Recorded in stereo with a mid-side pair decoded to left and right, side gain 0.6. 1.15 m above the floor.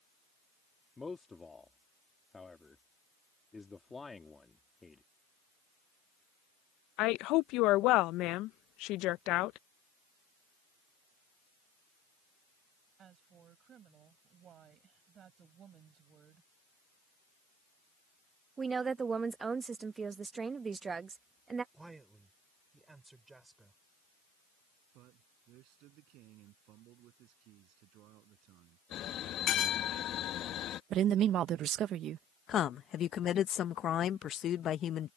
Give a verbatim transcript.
Most of all, however, is the flying one hated. I hope you are well, ma'am, she jerked out. As for criminal, why, that's a woman's word. We know that the woman's own system feels the strain of these drugs, and that— Quietly, he answered Jasper. But there stood the king and fumbled with his keys to draw out the time. But in the meanwhile they'll discover you. Come, have you committed some crime pursued by human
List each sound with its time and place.
1.0 s a man speaking: 20° left
7.0 s a woman speaking: 70° left
13.0 s a woman speaking: 45° right
18.6 s a woman speaking: 30° right
21.7 s a man speaking: 20° right
24.9 s a man speaking: 70° right
28.9 s a bell: 55° left
30.9 s a woman speaking: 55° right
32.5 s a woman speaking: 50° left